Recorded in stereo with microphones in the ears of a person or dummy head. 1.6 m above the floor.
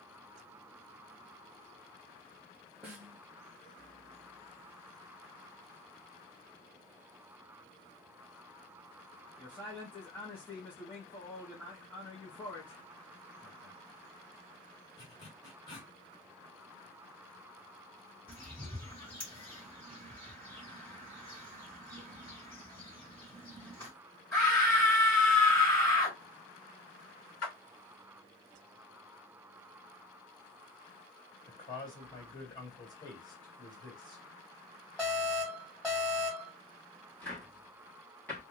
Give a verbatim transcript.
Your silence is honesty, Mister Wingfold, and I honor you for it. The cause of my good uncle's haste was this.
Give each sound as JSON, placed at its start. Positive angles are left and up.
{"t": 2.8, "sound": "a snare drum", "side_deg": -5, "distance_m": 0.6}
{"t": 9.4, "sound": "a man speaking", "side_deg": 10, "distance_m": 0.7}
{"t": 15.0, "sound": "a zipper", "side_deg": 25, "distance_m": 1.2}
{"t": 18.3, "sound": "a bird", "side_deg": 10, "distance_m": 1.5}
{"t": 24.3, "sound": "a scream", "side_deg": 10, "distance_m": 1.3}
{"t": 27.4, "sound": "a clap", "side_deg": 60, "distance_m": 1.3}
{"t": 31.5, "sound": "a man speaking", "side_deg": 30, "distance_m": 1.2}
{"t": 35.0, "sound": "an alarm", "side_deg": 5, "distance_m": 1.5}
{"t": 37.2, "sound": "a cupboard door", "side_deg": 10, "distance_m": 1.2}